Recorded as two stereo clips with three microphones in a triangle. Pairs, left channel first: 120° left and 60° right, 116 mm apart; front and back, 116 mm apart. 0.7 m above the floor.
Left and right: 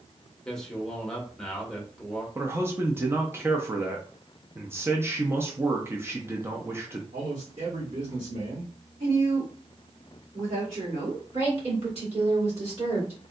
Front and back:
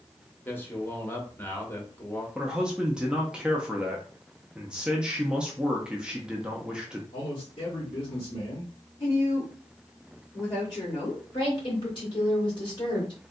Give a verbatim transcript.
Guess you'll own up now that the walk... But her husband did not care for that, and said she must work if she did not wish to... Almost every businessman. And you, without your note? Frank in particular was disturbed.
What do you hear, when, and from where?
0.5 s a man speaking: 45° left, 0.9 m
2.4 s a man speaking: 105° right, 0.5 m
7.1 s a man speaking: 45° right, 1.9 m
9.0 s a woman speaking: 55° right, 1.9 m
11.3 s a woman speaking: 40° right, 2.0 m